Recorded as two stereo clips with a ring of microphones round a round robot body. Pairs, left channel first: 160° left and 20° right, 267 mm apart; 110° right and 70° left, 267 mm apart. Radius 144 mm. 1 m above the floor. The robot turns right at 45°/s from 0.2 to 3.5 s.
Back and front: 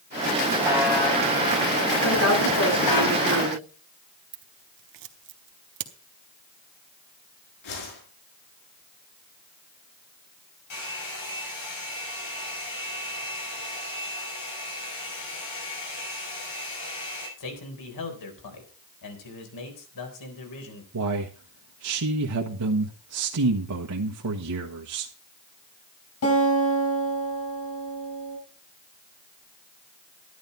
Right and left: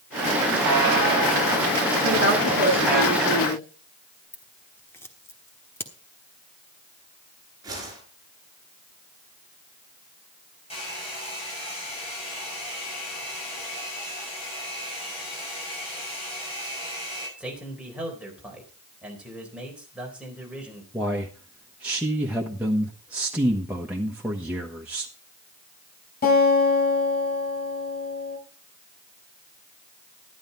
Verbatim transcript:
Satan beheld their plight, and to his mates thus in derision, "Why, she had been steamboating for years."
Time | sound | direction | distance
0.6 | a buzzer | 55° left | 4 m
2.0 | a woman speaking | 105° left | 10 m
4.3 | scissors | 30° right | 1.1 m
7.6 | a whoosh | 145° left | 5.5 m
10.7 | a hair dryer | straight behind | 7 m
17.4 | a man speaking | 155° left | 4 m
20.9 | a man speaking | 15° right | 1.3 m
26.2 | a guitar | 170° right | 8.5 m